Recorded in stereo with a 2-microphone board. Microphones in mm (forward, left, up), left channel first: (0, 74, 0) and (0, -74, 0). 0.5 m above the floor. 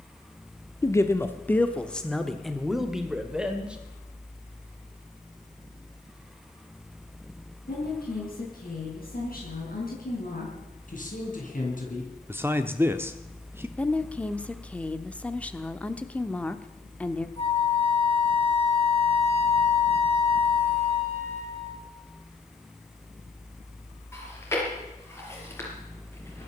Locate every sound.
0.8 s a man speaking: 20° left (ahead or behind), 0.9 m; by 3.8 s 5° right (ahead or behind), 2.0 m
7.7 s a woman speaking: 80° left, 5.5 m
10.9 s a man speaking: 65° left (ahead or behind), 5 m
12.3 s a man speaking: 15° right (ahead or behind), 0.9 m
13.8 s a woman speaking: 10° left (ahead or behind), 1.0 m
17.4 s a flute: 40° left (ahead or behind), 5 m
24.1 s chewing: 15° left (ahead or behind), 5 m